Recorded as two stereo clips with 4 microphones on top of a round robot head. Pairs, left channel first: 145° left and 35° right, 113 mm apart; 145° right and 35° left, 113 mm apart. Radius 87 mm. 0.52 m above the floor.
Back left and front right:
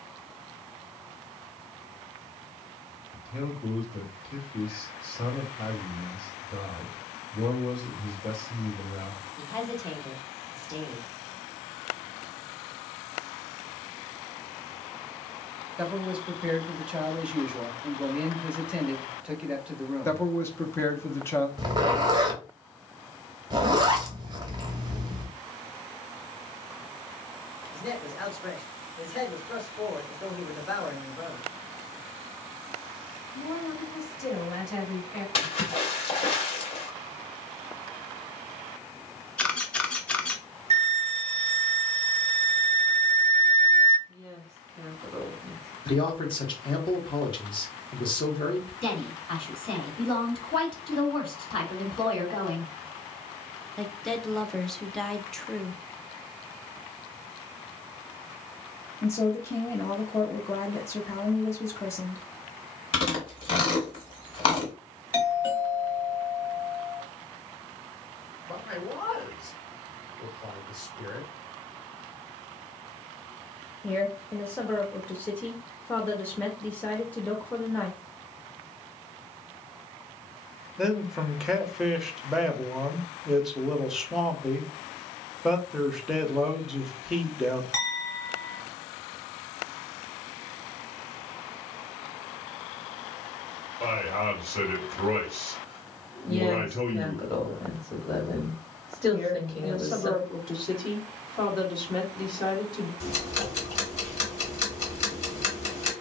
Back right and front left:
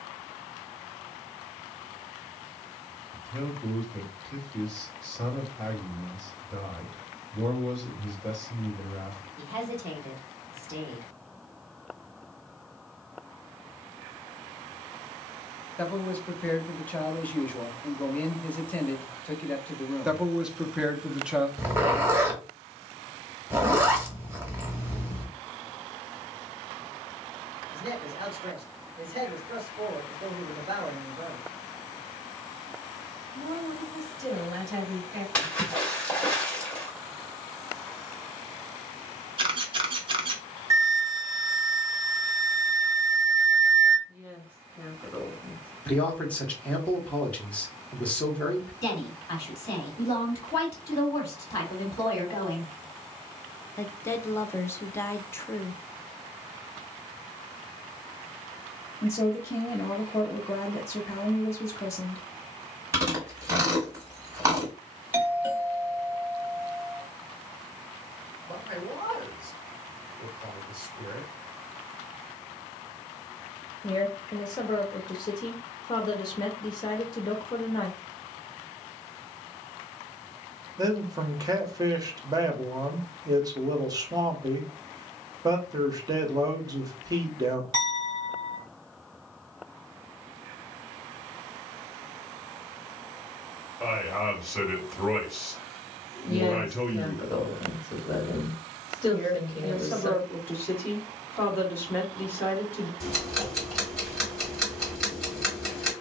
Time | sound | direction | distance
3.1 | a man speaking | 130° left | 1.6 m
9.4 | a woman speaking | 95° left | 1.5 m
15.8 | a man speaking | 95° right | 0.8 m
20.1 | a man speaking | 110° left | 0.7 m
21.6 | a zipper | 20° right | 0.8 m
27.7 | a man speaking | 70° left | 1.8 m
33.3 | a woman speaking | 90° left | 1.9 m
35.4 | a splash | 140° left | 1.3 m
39.4 | a camera shutter | 65° left | 0.7 m
40.7 | a flute | 25° right | 0.6 m
44.1 | a woman speaking | 15° right | 1.3 m
45.9 | a man speaking | 140° left | 1.2 m
48.8 | a woman speaking | 160° left | 1.4 m
53.8 | a woman speaking | 135° right | 0.6 m
59.0 | a woman speaking | straight behind | 0.7 m
62.9 | chewing | 100° left | 1.4 m
65.1 | a doorbell | 5° right | 1.2 m
68.5 | a man speaking | 70° left | 1.9 m
73.8 | a woman speaking | 150° right | 0.8 m
80.8 | a man speaking | 50° left | 0.9 m
87.7 | a clink | 80° left | 1.6 m
93.8 | a man speaking | 125° left | 1.6 m
96.3 | a woman speaking | 165° right | 1.4 m
99.1 | a woman speaking | 160° left | 1.6 m
103.0 | ticking | 130° left | 1.4 m